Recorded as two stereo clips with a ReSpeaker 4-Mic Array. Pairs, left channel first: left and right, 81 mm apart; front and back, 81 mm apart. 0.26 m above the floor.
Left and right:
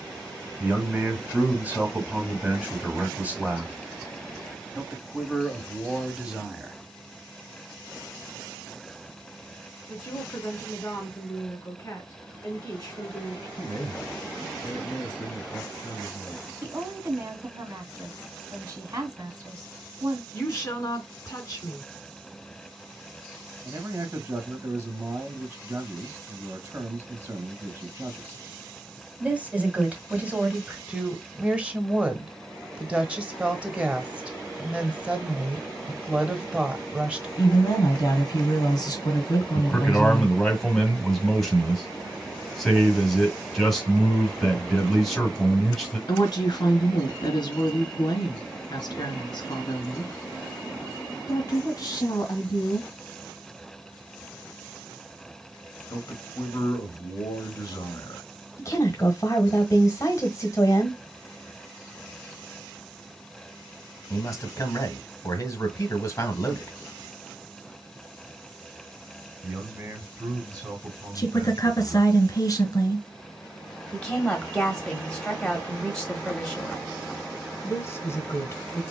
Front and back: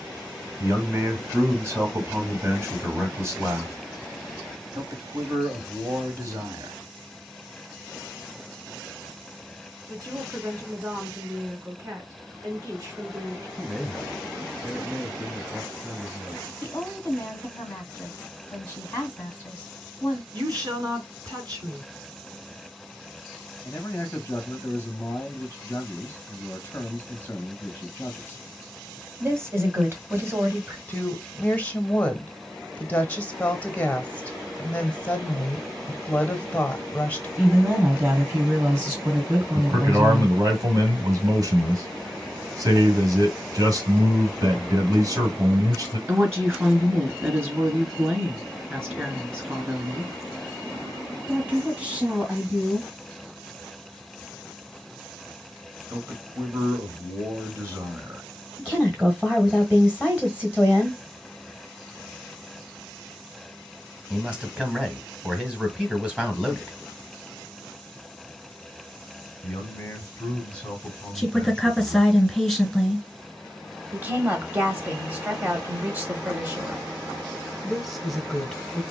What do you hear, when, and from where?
0.6 s a man speaking: 150° right, 1.8 m
4.8 s a man speaking: 170° right, 1.4 m
9.9 s a woman speaking: 145° left, 2.5 m
13.6 s a man speaking: 110° left, 1.8 m
16.6 s a woman speaking: 60° right, 2.5 m
20.3 s a woman speaking: 145° left, 3 m
23.6 s a man speaking: 60° right, 1.7 m
29.2 s a woman speaking: 150° right, 1.9 m
30.9 s a woman speaking: 35° right, 1.0 m
37.4 s a woman speaking: 120° left, 3 m
39.5 s a man speaking: 175° left, 1.9 m
46.1 s a woman speaking: 120° left, 2.5 m
51.3 s a woman speaking: 110° left, 1.7 m
55.9 s a man speaking: 130° left, 2.5 m
58.6 s a woman speaking: 110° left, 1.3 m
64.1 s a man speaking: 105° left, 1.5 m
69.4 s a man speaking: 70° right, 2.5 m
71.2 s a woman speaking: 95° left, 1.6 m
73.9 s a woman speaking: 155° left, 1.1 m
77.6 s a woman speaking: 85° left, 1.1 m